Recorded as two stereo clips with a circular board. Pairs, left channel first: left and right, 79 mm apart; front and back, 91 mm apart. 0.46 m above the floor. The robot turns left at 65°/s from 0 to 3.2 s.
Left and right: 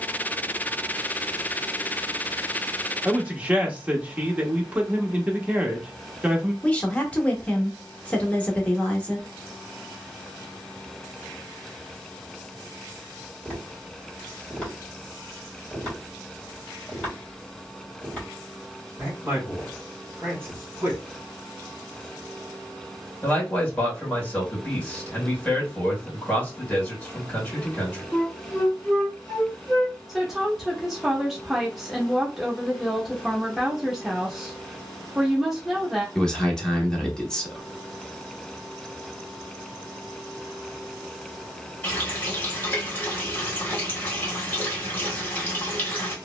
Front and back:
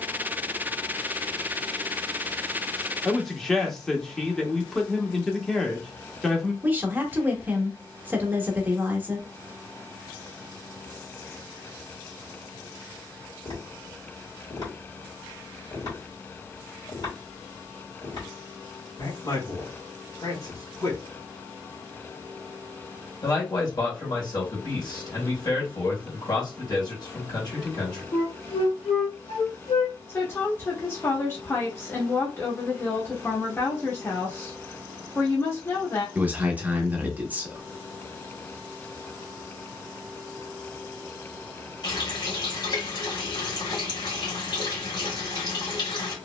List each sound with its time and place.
3.0 s a man speaking: 65° right, 0.7 m; by 6.5 s 75° right, 0.7 m
6.6 s a woman speaking: 140° left, 0.8 m
13.4 s tapping: 15° left, 2 m
19.0 s a man speaking: 35° right, 1.7 m
23.2 s a man speaking: 20° left, 1.7 m
28.1 s a flute: straight ahead, 1.5 m
30.1 s a woman speaking: 10° right, 0.8 m
36.1 s a man speaking: 150° left, 0.8 m
41.8 s a running tap: 25° left, 1.3 m